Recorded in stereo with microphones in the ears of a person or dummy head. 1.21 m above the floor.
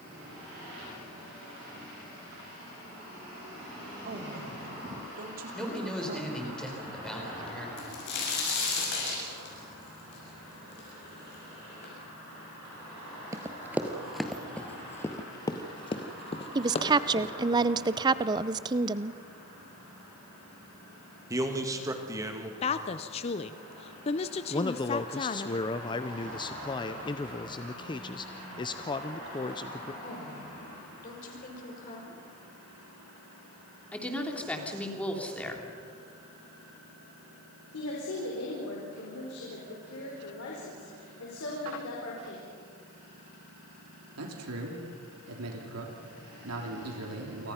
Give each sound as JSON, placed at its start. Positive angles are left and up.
{"t": 4.0, "sound": "a woman speaking", "side_deg": -45, "distance_m": 2.5}
{"t": 5.5, "sound": "a man speaking", "side_deg": 5, "distance_m": 4.0}
{"t": 7.8, "sound": "a crack", "side_deg": 60, "distance_m": 6.5}
{"t": 13.3, "sound": "running footsteps", "side_deg": -15, "distance_m": 1.4}
{"t": 16.6, "sound": "a woman speaking", "side_deg": -20, "distance_m": 0.6}
{"t": 21.3, "sound": "a man speaking", "side_deg": -15, "distance_m": 1.9}
{"t": 22.6, "sound": "a woman speaking", "side_deg": 30, "distance_m": 0.6}
{"t": 24.5, "sound": "a man speaking", "side_deg": 25, "distance_m": 0.6}
{"t": 30.0, "sound": "a woman speaking", "side_deg": 45, "distance_m": 6.0}
{"t": 33.9, "sound": "a woman speaking", "side_deg": 10, "distance_m": 3.0}
{"t": 37.7, "sound": "a woman speaking", "side_deg": 80, "distance_m": 4.5}
{"t": 44.2, "sound": "a man speaking", "side_deg": -85, "distance_m": 3.0}